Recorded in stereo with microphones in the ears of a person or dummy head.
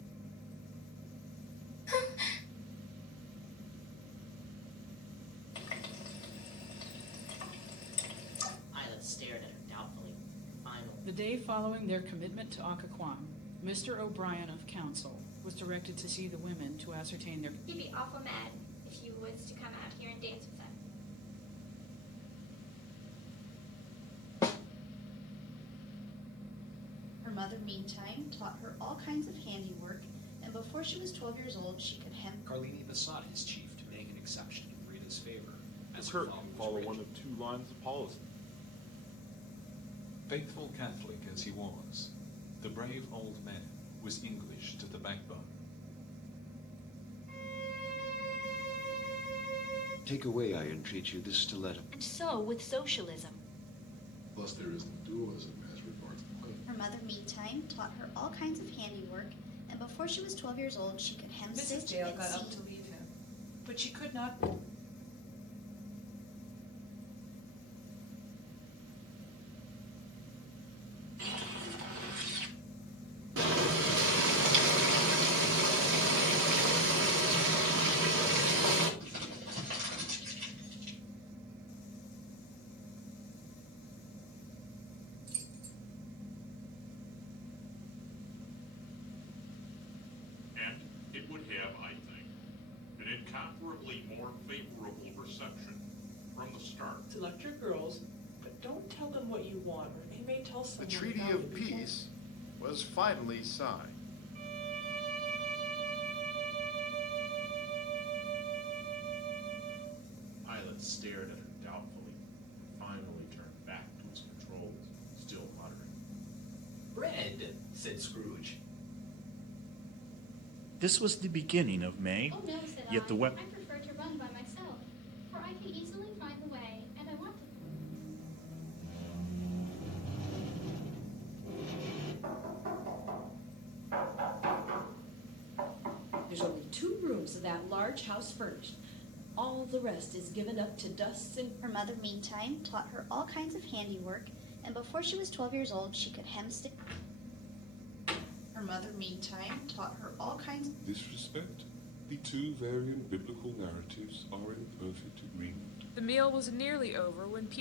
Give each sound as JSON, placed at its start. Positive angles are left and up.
{"t": 1.9, "sound": "a gasp", "side_deg": 10, "distance_m": 1.3}
{"t": 5.5, "sound": "a running tap", "side_deg": 25, "distance_m": 2.5}
{"t": 8.7, "sound": "a man speaking", "side_deg": -65, "distance_m": 3.5}
{"t": 11.0, "sound": "a woman speaking", "side_deg": -35, "distance_m": 0.9}
{"t": 17.7, "sound": "a woman speaking", "side_deg": -40, "distance_m": 5.0}
{"t": 24.4, "sound": "a snare drum", "side_deg": 20, "distance_m": 0.7}
{"t": 27.2, "sound": "a woman speaking", "side_deg": -25, "distance_m": 2.5}
{"t": 32.5, "sound": "a man speaking", "side_deg": -50, "distance_m": 1.8}
{"t": 36.0, "sound": "a man speaking", "side_deg": -5, "distance_m": 0.6}
{"t": 40.3, "sound": "a man speaking", "side_deg": 15, "distance_m": 1.4}
{"t": 47.3, "sound": "a violin", "side_deg": -5, "distance_m": 3.0}
{"t": 50.1, "sound": "a man speaking", "side_deg": 10, "distance_m": 0.7}
{"t": 51.9, "sound": "a woman speaking", "side_deg": 5, "distance_m": 1.0}
{"t": 54.4, "sound": "a man speaking", "side_deg": -65, "distance_m": 3.5}
{"t": 56.7, "sound": "a woman speaking", "side_deg": 45, "distance_m": 1.5}
{"t": 61.5, "sound": "a woman speaking", "side_deg": -10, "distance_m": 3.5}
{"t": 64.4, "sound": "knocking", "side_deg": 40, "distance_m": 1.3}
{"t": 71.2, "sound": "a whoosh", "side_deg": -45, "distance_m": 1.5}
{"t": 73.4, "sound": "boiling", "side_deg": -70, "distance_m": 2.0}
{"t": 79.0, "sound": "crumpling", "side_deg": -50, "distance_m": 6.0}
{"t": 85.3, "sound": "keys jangling", "side_deg": -65, "distance_m": 3.5}
{"t": 90.5, "sound": "a man speaking", "side_deg": -55, "distance_m": 5.5}
{"t": 97.1, "sound": "a woman speaking", "side_deg": -55, "distance_m": 5.0}
{"t": 100.8, "sound": "a man speaking", "side_deg": 65, "distance_m": 0.8}
{"t": 104.3, "sound": "a violin", "side_deg": -40, "distance_m": 1.0}
{"t": 110.4, "sound": "a man speaking", "side_deg": -50, "distance_m": 1.7}
{"t": 117.0, "sound": "a man speaking", "side_deg": -40, "distance_m": 4.5}
{"t": 120.8, "sound": "a man speaking", "side_deg": -45, "distance_m": 0.5}
{"t": 122.3, "sound": "a woman speaking", "side_deg": -45, "distance_m": 7.0}
{"t": 127.5, "sound": "a squeak", "side_deg": -50, "distance_m": 7.0}
{"t": 132.2, "sound": "knocking", "side_deg": -45, "distance_m": 1.9}
{"t": 136.3, "sound": "a woman speaking", "side_deg": -40, "distance_m": 1.2}
{"t": 141.6, "sound": "a woman speaking", "side_deg": -25, "distance_m": 1.0}
{"t": 146.8, "sound": "a cupboard door", "side_deg": -30, "distance_m": 2.5}
{"t": 148.5, "sound": "a woman speaking", "side_deg": -25, "distance_m": 3.0}
{"t": 150.8, "sound": "a man speaking", "side_deg": -35, "distance_m": 1.1}
{"t": 156.0, "sound": "a woman speaking", "side_deg": 70, "distance_m": 0.6}